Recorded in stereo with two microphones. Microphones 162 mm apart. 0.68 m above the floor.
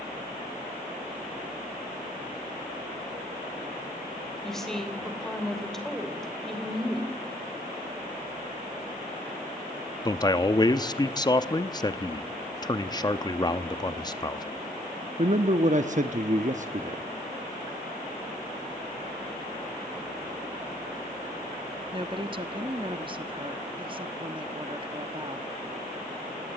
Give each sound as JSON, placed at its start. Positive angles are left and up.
{"t": 4.4, "sound": "a woman speaking", "side_deg": 0, "distance_m": 3.0}
{"t": 10.1, "sound": "a man speaking", "side_deg": 25, "distance_m": 0.7}
{"t": 15.2, "sound": "a man speaking", "side_deg": -50, "distance_m": 0.8}
{"t": 21.9, "sound": "a woman speaking", "side_deg": -30, "distance_m": 1.0}